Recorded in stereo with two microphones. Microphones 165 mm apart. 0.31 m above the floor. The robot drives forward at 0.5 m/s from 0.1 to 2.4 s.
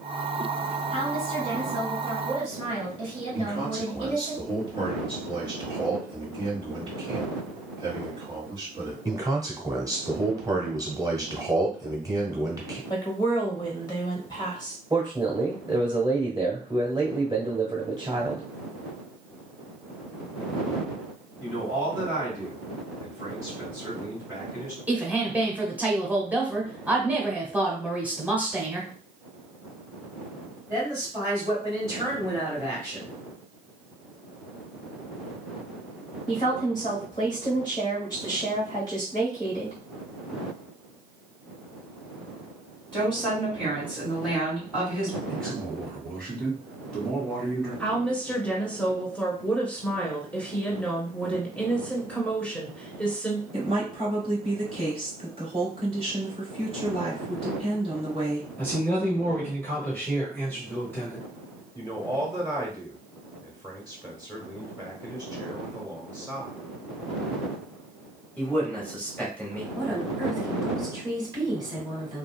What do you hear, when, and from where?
0.9 s a woman speaking: 40° right (ahead or behind), 2 m; by 4.3 s 30° right (ahead or behind), 2.5 m
3.3 s a man speaking: 30° right (ahead or behind), 2.5 m
9.1 s a man speaking: 20° right (ahead or behind), 1.0 m
12.9 s a woman speaking: 25° left (ahead or behind), 1.2 m
14.9 s a man speaking: 25° right (ahead or behind), 1.0 m
21.4 s a man speaking: 15° right (ahead or behind), 1.7 m
24.9 s a woman speaking: 10° right (ahead or behind), 0.9 m
30.7 s a woman speaking: 20° right (ahead or behind), 1.3 m
36.3 s a woman speaking: 25° left (ahead or behind), 1.3 m
42.9 s a woman speaking: 10° left (ahead or behind), 1.9 m
45.3 s a man speaking: 5° left (ahead or behind), 1.8 m
47.8 s a woman speaking: 10° left (ahead or behind), 1.0 m
53.5 s a woman speaking: 35° right (ahead or behind), 1.8 m
58.6 s a man speaking: 15° left (ahead or behind), 1.1 m
61.8 s a man speaking: 25° right (ahead or behind), 1.1 m
68.4 s a man speaking: 10° left (ahead or behind), 1.2 m
69.8 s a woman speaking: 25° right (ahead or behind), 2.5 m